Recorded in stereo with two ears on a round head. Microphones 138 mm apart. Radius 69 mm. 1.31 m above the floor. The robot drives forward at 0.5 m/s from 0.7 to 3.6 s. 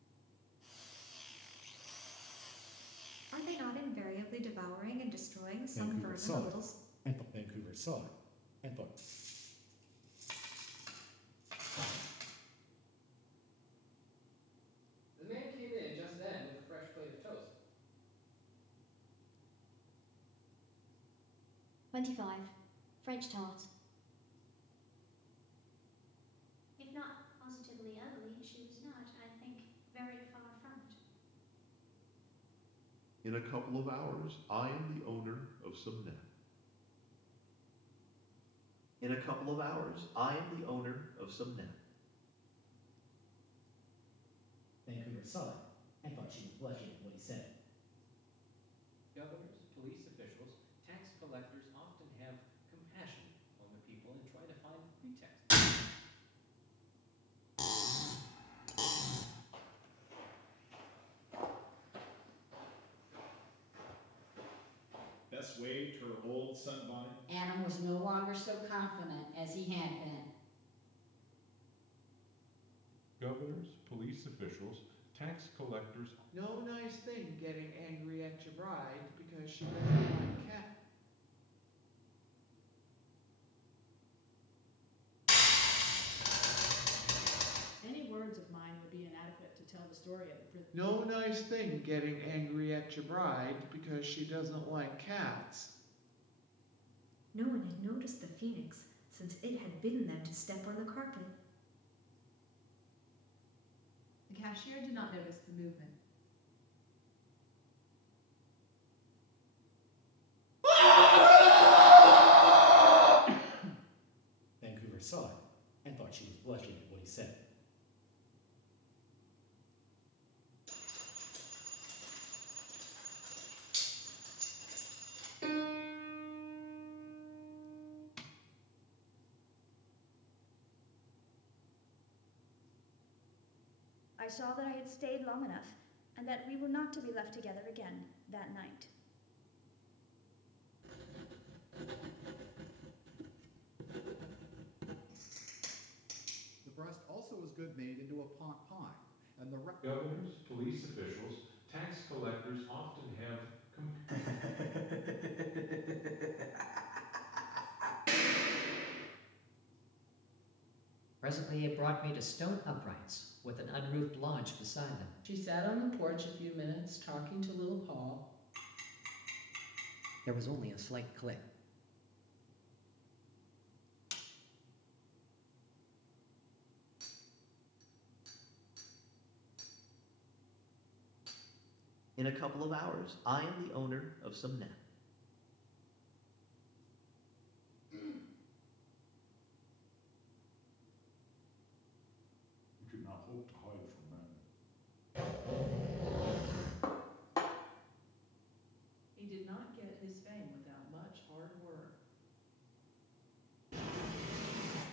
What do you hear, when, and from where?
3.3 s a woman speaking: 70° right (ahead or behind), 1.1 m; by 6.8 s 65° right (ahead or behind), 1.2 m
5.8 s a man speaking: 15° left (ahead or behind), 0.7 m
7.3 s a man speaking: 45° right (ahead or behind), 0.8 m
9.0 s a dropped coin: 20° right (ahead or behind), 1.2 m
11.8 s a clunk: 15° right (ahead or behind), 3.5 m
15.2 s a man speaking: 45° right (ahead or behind), 4.5 m
21.9 s a woman speaking: 40° right (ahead or behind), 0.9 m
26.8 s a woman speaking: 5° left (ahead or behind), 4 m
33.2 s a man speaking: 40° right (ahead or behind), 0.7 m
39.0 s a man speaking: 40° right (ahead or behind), 2.5 m
44.9 s a man speaking: 20° left (ahead or behind), 2.5 m
49.1 s a man speaking: 55° right (ahead or behind), 3 m
55.5 s a door slam: 15° right (ahead or behind), 4 m
57.6 s cutlery clinking: 25° left (ahead or behind), 0.7 m
59.5 s footsteps: 35° left (ahead or behind), 1.7 m; by 65.1 s 55° right (ahead or behind), 4.5 m
65.3 s a man speaking: 55° right (ahead or behind), 1.4 m
67.3 s a woman speaking: 45° right (ahead or behind), 2.5 m
73.2 s a man speaking: 40° right (ahead or behind), 1.1 m
76.3 s a woman speaking: 75° right (ahead or behind), 1.9 m
79.6 s a whoosh: 75° right (ahead or behind), 1.0 m
85.3 s frying: 50° left (ahead or behind), 3 m
87.8 s a woman speaking: 60° left (ahead or behind), 1.8 m
90.7 s a woman speaking: 80° right, 1.3 m
97.3 s a woman speaking: 70° right (ahead or behind), 1.9 m
104.3 s a woman speaking: 65° left (ahead or behind), 2 m
110.6 s a scream: 45° right (ahead or behind), 1.0 m
113.3 s a cough: 40° right (ahead or behind), 1.4 m
114.6 s a man speaking: 45° left (ahead or behind), 1.6 m
120.7 s dripping: 40° right (ahead or behind), 3.5 m
125.4 s a piano: 65° right (ahead or behind), 1.6 m
128.2 s tapping: 5° left (ahead or behind), 0.8 m
134.2 s a woman speaking: 55° left (ahead or behind), 0.7 m
140.8 s writing: 75° right (ahead or behind), 0.7 m
145.1 s a crack: 35° right (ahead or behind), 3 m
146.7 s a man speaking: 55° right (ahead or behind), 0.7 m
149.8 s a man speaking: 50° right (ahead or behind), 3.5 m
154.1 s laughter: 80° right, 1.7 m
158.1 s an explosion: 65° right (ahead or behind), 1.9 m
161.2 s a man speaking: 55° left (ahead or behind), 1.5 m
165.2 s a woman speaking: 70° right (ahead or behind), 1.8 m
168.5 s ticking: 75° right (ahead or behind), 3.5 m
170.3 s a man speaking: 60° right (ahead or behind), 0.8 m
174.1 s a snare drum: 75° left (ahead or behind), 1.0 m
177.0 s a clink: 35° right (ahead or behind), 1.4 m
182.2 s a man speaking: 30° right (ahead or behind), 0.9 m
187.9 s throat clearing: 50° left (ahead or behind), 3 m
192.8 s a man speaking: centre (ahead or behind), 3 m
195.2 s a zipper: 10° right (ahead or behind), 1.2 m
196.8 s dishes clattering: 20° left (ahead or behind), 1.3 m
199.2 s a woman speaking: 50° right (ahead or behind), 4 m
203.7 s boiling: 50° right (ahead or behind), 1.9 m